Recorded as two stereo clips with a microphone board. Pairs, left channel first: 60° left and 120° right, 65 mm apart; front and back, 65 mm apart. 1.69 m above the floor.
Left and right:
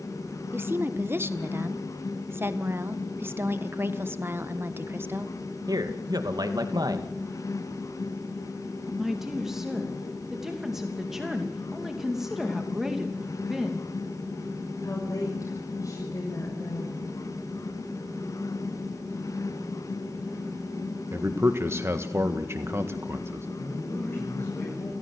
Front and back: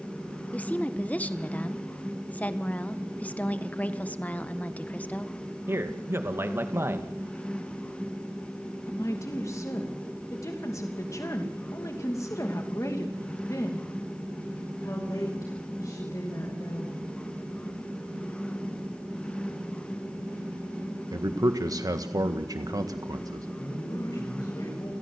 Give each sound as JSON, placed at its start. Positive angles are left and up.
{"t": 0.5, "sound": "a woman speaking", "azimuth_deg": -65, "distance_m": 1.6}
{"t": 5.7, "sound": "a man speaking", "azimuth_deg": -130, "distance_m": 2.5}
{"t": 8.9, "sound": "a woman speaking", "azimuth_deg": -35, "distance_m": 2.5}
{"t": 14.8, "sound": "a woman speaking", "azimuth_deg": 30, "distance_m": 6.5}
{"t": 21.1, "sound": "a man speaking", "azimuth_deg": -170, "distance_m": 1.6}
{"t": 23.6, "sound": "a man speaking", "azimuth_deg": 5, "distance_m": 8.0}